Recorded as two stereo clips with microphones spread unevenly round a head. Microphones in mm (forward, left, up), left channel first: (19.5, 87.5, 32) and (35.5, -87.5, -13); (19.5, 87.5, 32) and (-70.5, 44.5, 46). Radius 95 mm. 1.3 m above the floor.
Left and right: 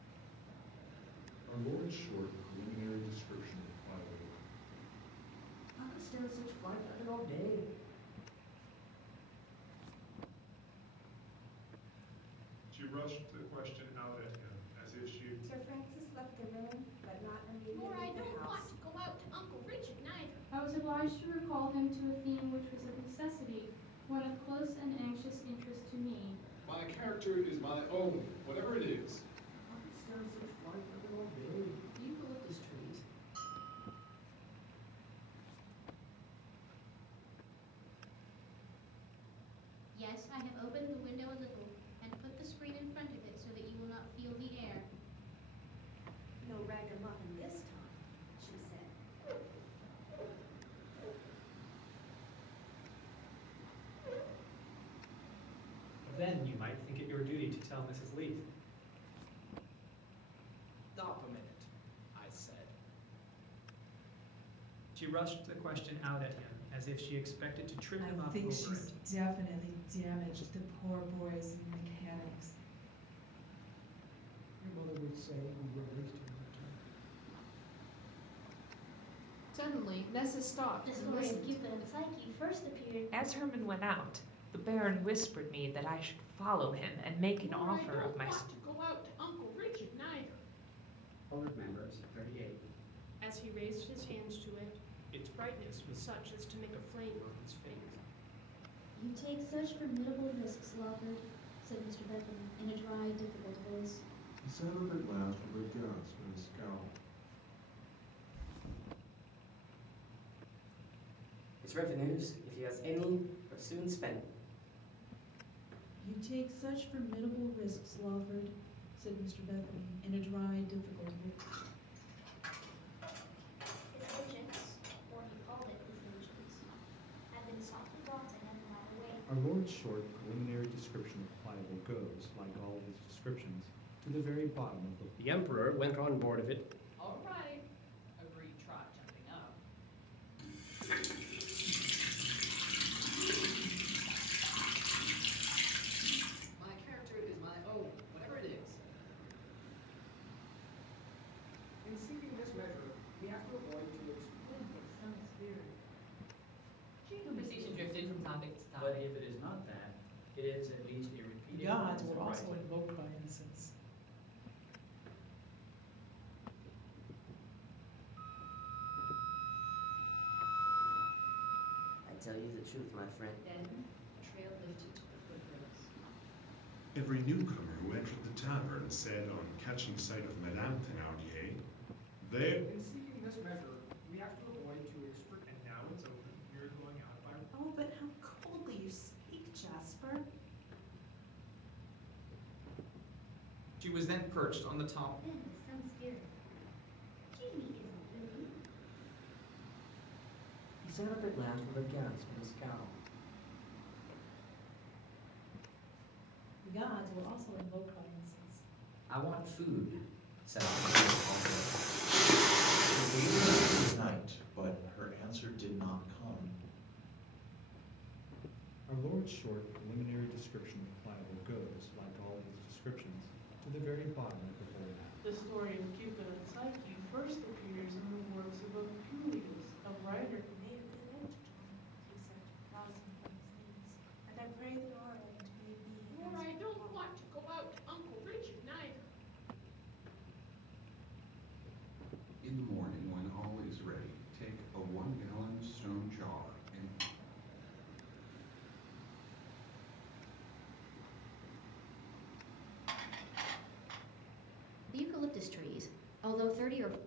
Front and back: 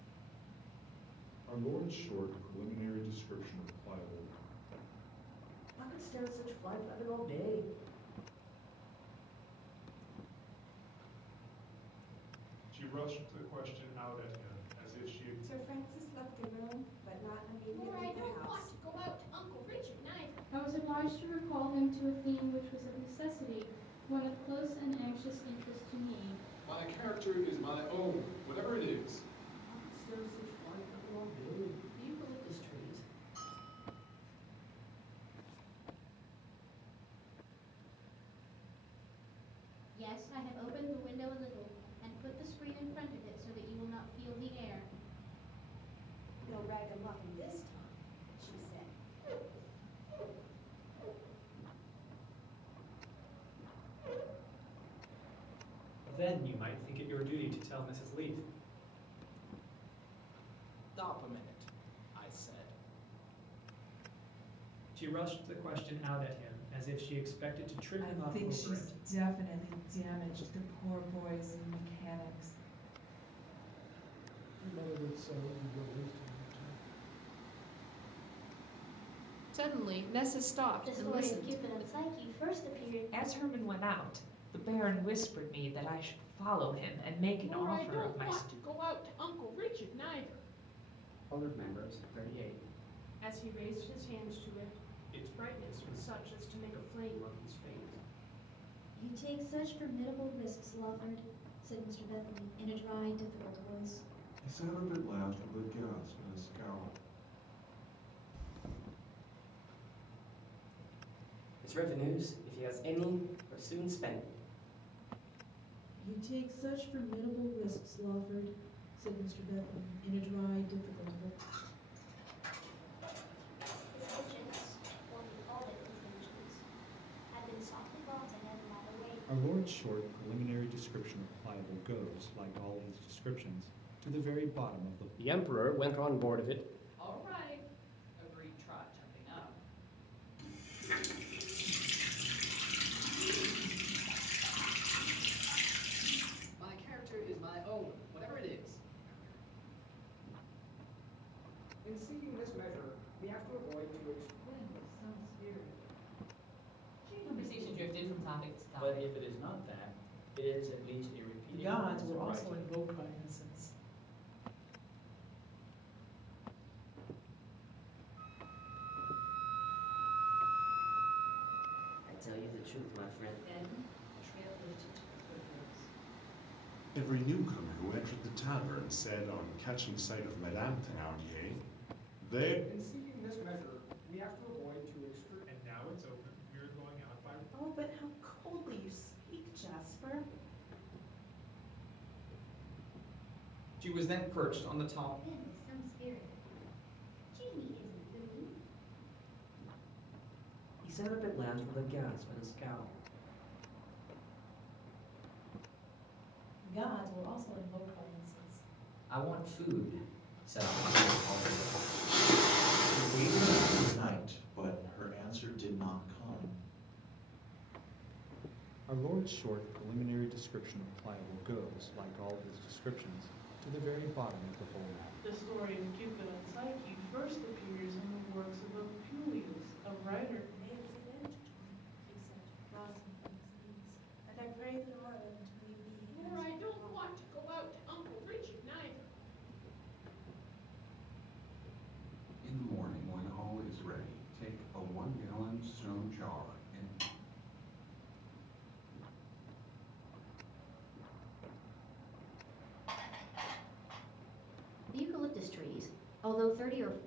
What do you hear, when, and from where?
1.5 s a man speaking: 50° left, 1.5 m
5.8 s a man speaking: 30° left, 1.3 m
12.7 s a man speaking: 105° right, 1.3 m
15.4 s a woman speaking: 45° left, 2 m
17.7 s a woman speaking: 5° left, 1.5 m
20.5 s a woman speaking: straight ahead, 1.4 m
26.6 s a man speaking: 35° left, 1.6 m
29.7 s a man speaking: 25° left, 1.5 m
32.0 s a woman speaking: 20° left, 1.2 m
33.4 s a bell: 15° right, 1.5 m
40.0 s a woman speaking: 80° right, 1.1 m
46.4 s a woman speaking: 5° right, 2 m
49.1 s a squeak: straight behind, 1.0 m
56.0 s a man speaking: 35° left, 1.7 m
61.0 s a man speaking: 50° left, 0.9 m
65.0 s a man speaking: 105° right, 0.8 m
68.0 s a woman speaking: 30° right, 1.6 m
74.6 s a man speaking: 120° right, 0.8 m
79.5 s a woman speaking: 165° left, 0.7 m
80.8 s a woman speaking: 20° left, 2 m
83.1 s a woman speaking: 10° right, 0.6 m
87.4 s a woman speaking: 65° left, 0.5 m
91.3 s a man speaking: 55° left, 1.4 m
93.2 s a woman speaking: 25° right, 0.8 m
99.0 s a woman speaking: 25° left, 1.3 m
104.4 s a man speaking: 25° left, 1.4 m
108.3 s chewing: 120° left, 0.8 m
111.6 s a man speaking: 10° right, 1.4 m
116.0 s a woman speaking: straight ahead, 1.6 m
121.4 s a dropped coin: 5° left, 2.5 m
123.9 s a woman speaking: 40° left, 1.8 m
129.3 s a man speaking: 170° right, 0.5 m
135.2 s a man speaking: 60° left, 0.5 m
137.0 s a woman speaking: 35° left, 1.9 m
140.4 s a running tap: 40° left, 0.7 m
146.6 s a man speaking: 125° right, 1.2 m
151.8 s a man speaking: 5° right, 2 m
154.4 s a woman speaking: 25° right, 1.5 m
157.2 s a man speaking: 5° right, 1.5 m
158.8 s a man speaking: 55° left, 1.4 m
161.5 s a woman speaking: 65° right, 0.8 m
168.2 s a flute: 90° right, 1.5 m
172.1 s a man speaking: 25° left, 0.7 m
173.4 s a woman speaking: 125° right, 1.1 m
176.9 s a man speaking: 70° left, 0.9 m
182.7 s a man speaking: 30° left, 2.5 m
185.5 s a man speaking: 115° right, 1.3 m
187.5 s a woman speaking: 75° right, 0.7 m
193.8 s a man speaking: 95° right, 0.9 m
195.2 s a woman speaking: 10° left, 2.5 m
200.8 s a man speaking: 30° left, 1.0 m
206.6 s a woman speaking: 35° left, 2 m
209.1 s a man speaking: 10° right, 1.4 m
210.6 s breathing: 5° right, 0.6 m
212.9 s a man speaking: 35° left, 1.4 m
218.9 s a man speaking: 155° left, 0.6 m
225.2 s a woman speaking: 115° right, 1.3 m
230.5 s a woman speaking: 20° right, 1.3 m
236.1 s a woman speaking: straight ahead, 1.7 m
242.4 s a man speaking: 35° right, 0.9 m
247.0 s a snare drum: 20° left, 2 m
252.9 s dishes clattering: 65° right, 0.6 m
254.9 s a woman speaking: 70° right, 0.7 m